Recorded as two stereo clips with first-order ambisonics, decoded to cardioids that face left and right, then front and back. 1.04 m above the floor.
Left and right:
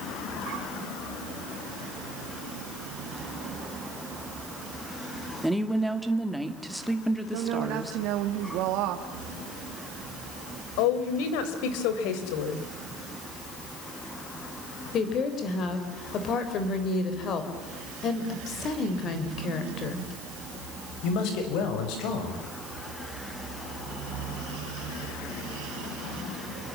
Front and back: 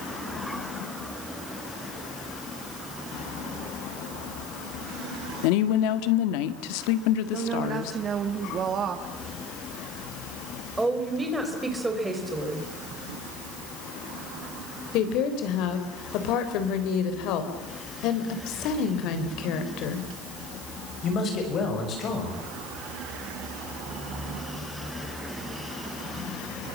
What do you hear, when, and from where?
5.4 s a woman speaking: straight ahead, 1.8 m
7.3 s a woman speaking: 125° right, 2 m
10.8 s a woman speaking: 100° left, 4 m
14.9 s a woman speaking: 35° left, 3.5 m
21.0 s a man speaking: 60° left, 6.5 m